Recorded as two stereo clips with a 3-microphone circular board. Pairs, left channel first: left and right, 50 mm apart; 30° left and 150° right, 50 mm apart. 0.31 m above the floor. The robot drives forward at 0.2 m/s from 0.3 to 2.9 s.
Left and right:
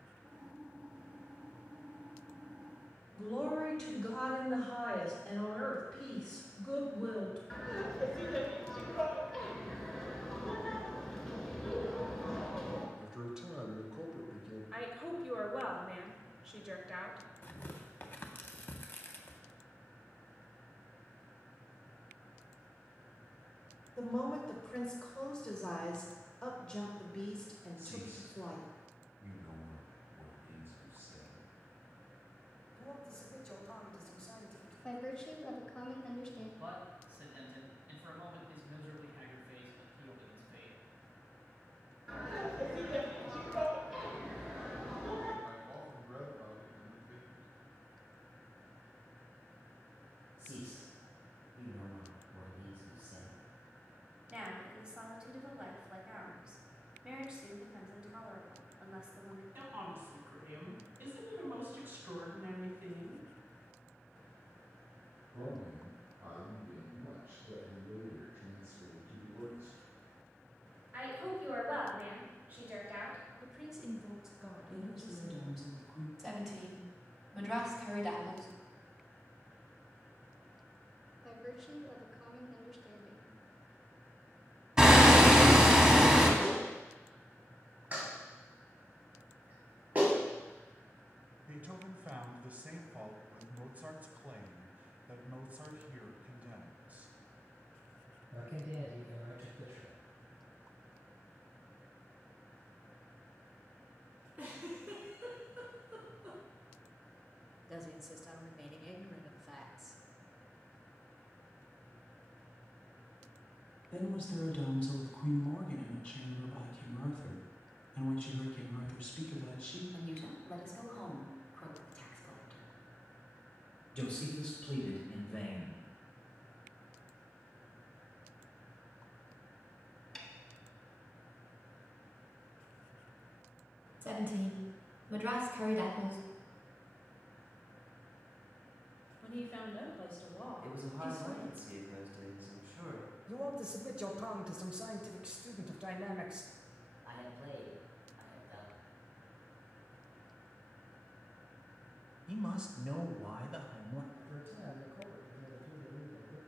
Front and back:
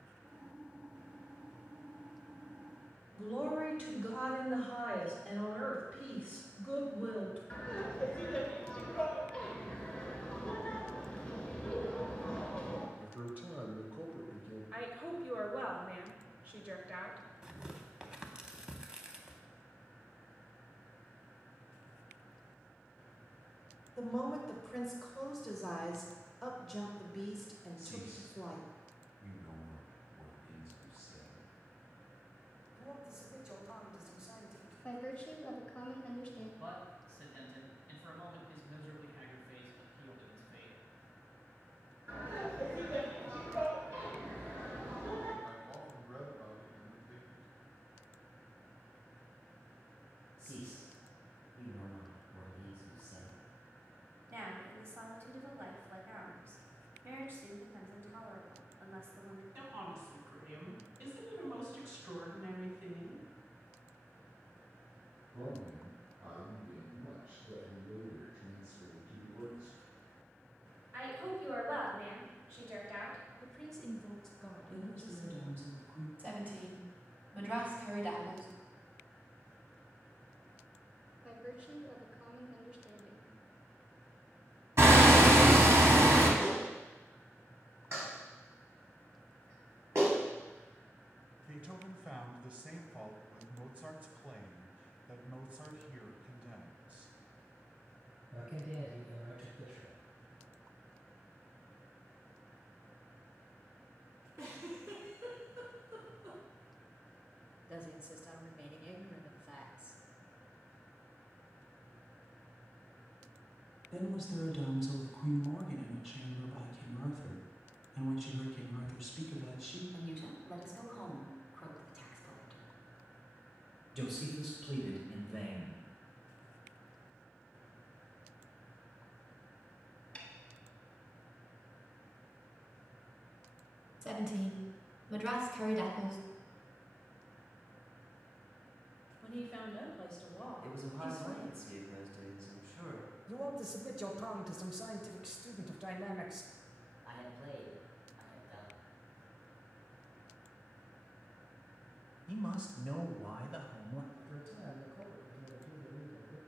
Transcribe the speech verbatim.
Glory to God in the highest, and on earth peace, goodwill. After a time, the culprit began. I hope you are well, ma'am, she jerked out. The moment the prince closed his eyes, up jumped the beast and took to flight. You know what things were said. By virtue of a common understanding. But, said Denton, and for a moment his miserably haggard face appealed to its fate. I've often read about it in the papers. Cease. You know what it is you say. Now, in the solitude of a life like ours, marriage soon becomes intolerable, unless the woman... Now, honestly, Graham, isn't it a most extraordinary thing? Roman, I'm being much that you later transferred to the orchestra. I hope you are well, ma'am, she jerked out. The prince invoked God in his seventeen. Madras carried apples. By virtue of a common understanding. Beethoven found the same fault with Mozart's playing that Mozart here condemns. Raccadelli era took the trip. Does he insist on remaining ignorant of the facts? Then was there a damsel of Queen Morgan in a chamber by King Arthur, and when she heard King Arthur speak of that, she... Anita, let us go home, croaked the tax collector. Josephus pleaded in vain. Seventeen. Madras carried apples. When he found no place to walk, it was a hard market see in those days, I'm sure. You want to submit your tongue to some scientific student of dynamics. I have played. I have done. He must know why the homework. For a time, the culprit began to do the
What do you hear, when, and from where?
3.1 s a woman speaking: 160° left, 2.5 m
7.5 s laughter: 15° left, 1.2 m
13.0 s a man speaking: 160° right, 1.1 m
14.7 s a woman speaking: 160° right, 0.9 m
17.4 s tearing paper: 135° left, 0.5 m
24.0 s a woman speaking: 115° left, 0.9 m
27.8 s a man speaking: 120° right, 2.5 m
32.7 s a man speaking: 145° left, 1.9 m
34.8 s a woman speaking: 50° left, 0.9 m
36.6 s a man speaking: 135° right, 1.9 m
42.1 s laughter: straight behind, 2.5 m
45.4 s a man speaking: 125° right, 1.8 m
50.4 s a man speaking: 125° right, 3 m
54.3 s a woman speaking: 160° right, 1.4 m
59.5 s a woman speaking: 130° right, 2.5 m
65.3 s a man speaking: 125° right, 3 m
70.9 s a woman speaking: 145° right, 3 m
73.4 s a woman speaking: 30° right, 1.1 m
74.7 s a woman speaking: straight behind, 3 m
76.2 s a woman speaking: 175° left, 1.8 m
81.2 s a woman speaking: 175° left, 0.9 m
84.8 s hammering: 165° right, 0.9 m
86.4 s a clap: 140° right, 2 m
91.5 s a man speaking: 110° right, 1.0 m
98.3 s a man speaking: 100° right, 1.6 m
104.4 s a giggle: 150° right, 1.8 m
107.7 s a woman speaking: straight behind, 0.9 m
113.9 s a woman speaking: 125° left, 1.4 m
119.9 s a woman speaking: 140° left, 1.4 m
123.9 s a man speaking: 130° left, 1.1 m
130.2 s a snare drum: 20° left, 1.1 m
134.0 s a woman speaking: 85° right, 1.3 m
139.2 s a woman speaking: 90° left, 1.0 m
140.6 s a man speaking: 135° right, 1.5 m
143.3 s a man speaking: 100° right, 0.9 m
147.1 s a man speaking: 115° right, 2.5 m
152.3 s a man speaking: 135° right, 0.9 m
154.1 s a man speaking: 120° right, 1.7 m